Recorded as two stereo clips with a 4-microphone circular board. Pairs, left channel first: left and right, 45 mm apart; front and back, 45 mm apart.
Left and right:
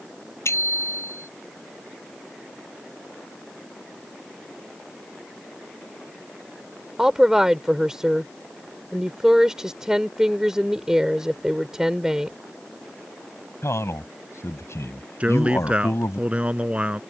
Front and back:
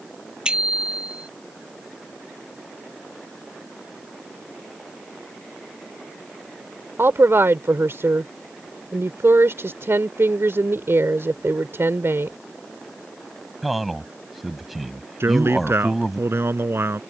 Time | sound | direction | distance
0.5 | a bicycle bell | 105° left | ?
7.0 | a woman speaking | 165° right | ?
13.6 | a man speaking | 90° left | ?
15.2 | a man speaking | 150° right | ?